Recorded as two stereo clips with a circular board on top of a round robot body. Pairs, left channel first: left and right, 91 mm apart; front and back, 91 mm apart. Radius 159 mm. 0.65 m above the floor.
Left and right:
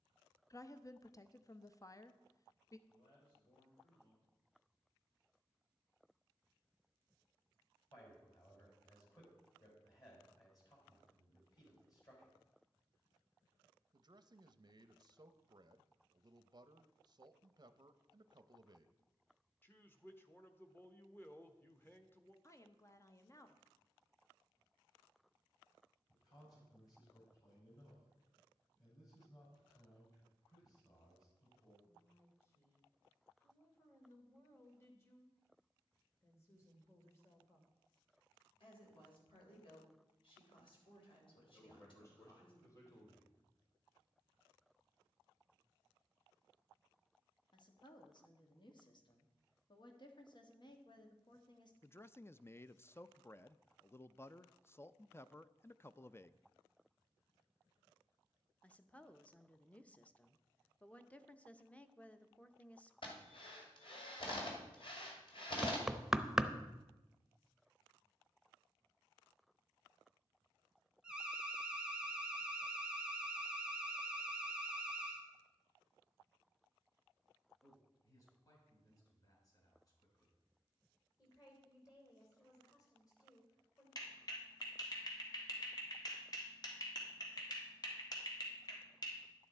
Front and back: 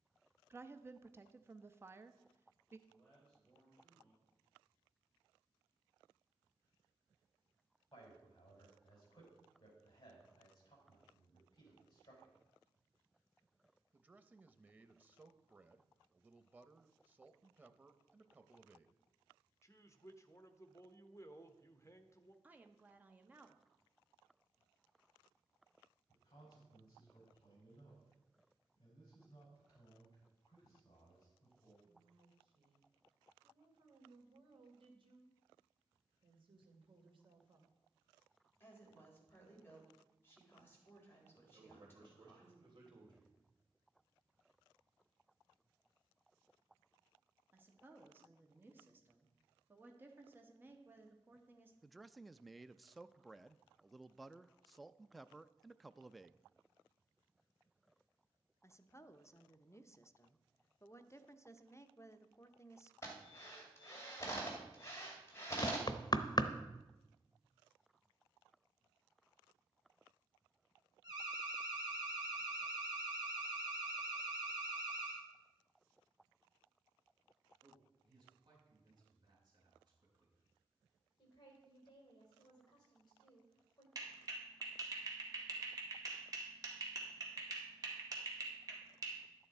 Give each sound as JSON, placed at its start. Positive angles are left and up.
{"t": 0.5, "sound": "a woman speaking", "azimuth_deg": 125, "distance_m": 0.8}
{"t": 2.9, "sound": "a man speaking", "azimuth_deg": 75, "distance_m": 3.5}
{"t": 7.9, "sound": "a man speaking", "azimuth_deg": 45, "distance_m": 5.5}
{"t": 13.9, "sound": "a man speaking", "azimuth_deg": -115, "distance_m": 0.8}
{"t": 19.6, "sound": "a man speaking", "azimuth_deg": 35, "distance_m": 1.4}
{"t": 22.4, "sound": "a woman speaking", "azimuth_deg": 120, "distance_m": 1.2}
{"t": 26.1, "sound": "a man speaking", "azimuth_deg": 45, "distance_m": 7.5}
{"t": 31.8, "sound": "a woman speaking", "azimuth_deg": 155, "distance_m": 2.5}
{"t": 38.6, "sound": "a woman speaking", "azimuth_deg": 65, "distance_m": 4.0}
{"t": 41.5, "sound": "a man speaking", "azimuth_deg": 145, "distance_m": 3.0}
{"t": 47.5, "sound": "a woman speaking", "azimuth_deg": 115, "distance_m": 1.9}
{"t": 51.8, "sound": "a man speaking", "azimuth_deg": 90, "distance_m": 0.6}
{"t": 58.6, "sound": "a woman speaking", "azimuth_deg": 25, "distance_m": 0.9}
{"t": 63.0, "sound": "a drill", "azimuth_deg": 60, "distance_m": 2.5}
{"t": 65.6, "sound": "knocking", "azimuth_deg": -5, "distance_m": 0.9}
{"t": 71.0, "sound": "an alarm", "azimuth_deg": -165, "distance_m": 2.5}
{"t": 77.6, "sound": "a man speaking", "azimuth_deg": 140, "distance_m": 5.5}
{"t": 81.2, "sound": "a woman speaking", "azimuth_deg": 40, "distance_m": 3.5}
{"t": 84.0, "sound": "a clap", "azimuth_deg": 135, "distance_m": 2.0}